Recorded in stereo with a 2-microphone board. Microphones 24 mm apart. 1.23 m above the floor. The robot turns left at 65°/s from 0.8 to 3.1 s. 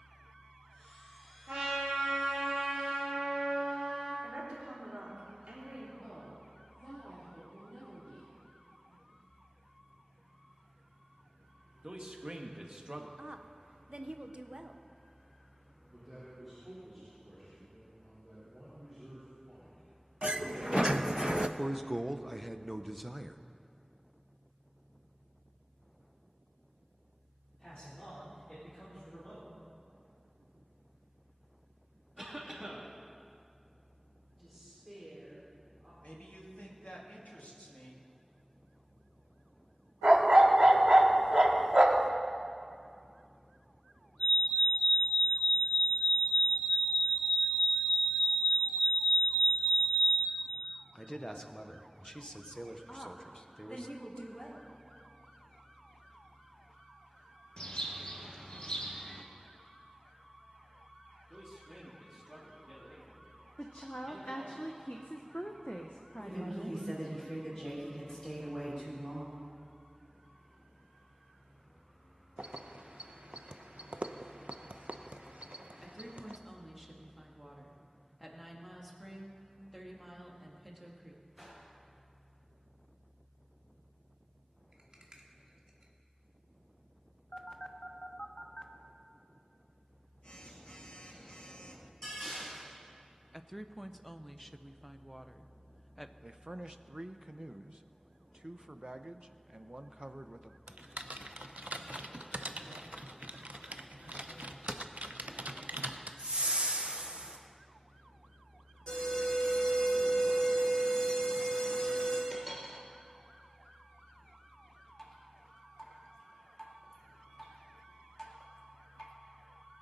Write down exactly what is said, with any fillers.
Though he screamed and struggled. Ah, then he will do well. But that was Holmes' question on that one reserved point. For his gold, I had no desire. Passing on, it becomes remote. Despair. Maybe you think that interests me. I did ask Mother, and she said sailors were ah, soldiers. They were then he will do well. The child actually keeps his birthdays, cried Mother. He said that he feared that Jakey had stayed away too long. At three points only should we find water. At Nine Mile Spring, Thirty Mile, and Pinto Creek. At three points only should we find water. At they furnished three canoes, two for baggage and one covered with a...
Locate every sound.
1.5 s a trumpet: 90° right, 5.5 m; by 4.1 s 165° left, 5.5 m
4.2 s a woman speaking: 70° right (ahead or behind), 3.5 m
6.0 s a woman speaking: 25° left (ahead or behind), 2.5 m
11.8 s a man speaking: 40° right (ahead or behind), 1.3 m
13.2 s a woman speaking: 45° right (ahead or behind), 0.8 m
15.9 s a man speaking: 5° right (ahead or behind), 4 m
20.2 s a sliding door: 45° right (ahead or behind), 0.5 m
21.6 s a man speaking: 5° right (ahead or behind), 0.7 m
27.6 s a man speaking: 60° left (ahead or behind), 3.5 m
32.2 s a cough: 25° right (ahead or behind), 2.5 m
34.4 s a woman speaking: 15° right (ahead or behind), 4.5 m
36.0 s a man speaking: 85° left, 1.8 m
40.0 s a dog barking: 40° right (ahead or behind), 0.9 m
44.2 s a fire alarm: 55° left (ahead or behind), 4.5 m
51.0 s a man speaking: 35° left (ahead or behind), 0.8 m
52.9 s a woman speaking: 45° left (ahead or behind), 1.5 m
57.6 s a bird: 35° left (ahead or behind), 1.2 m
61.3 s a man speaking: 20° right (ahead or behind), 2.0 m
63.6 s a woman speaking: 65° left (ahead or behind), 0.7 m
66.2 s a woman speaking: 35° left (ahead or behind), 4 m
72.4 s keys jangling: 65° right (ahead or behind), 0.6 m
75.8 s a woman speaking: 10° right (ahead or behind), 1.8 m
81.4 s a whoosh: 15° left (ahead or behind), 5 m
84.7 s a rattle: 35° right (ahead or behind), 1.4 m
87.3 s a phone buzzing: 45° left (ahead or behind), 0.8 m
92.0 s dishes clattering: 15° left (ahead or behind), 6 m
93.3 s a woman speaking: 15° left (ahead or behind), 0.5 m
96.2 s a man speaking: 40° right (ahead or behind), 0.6 m
100.7 s typing on a keyboard: 80° right, 0.6 m
106.2 s a whoosh: 55° right (ahead or behind), 0.8 m
108.9 s an alarm: 40° left (ahead or behind), 5 m
112.3 s a dropped coin: centre (ahead or behind), 1.6 m
115.0 s dripping: 20° left (ahead or behind), 2 m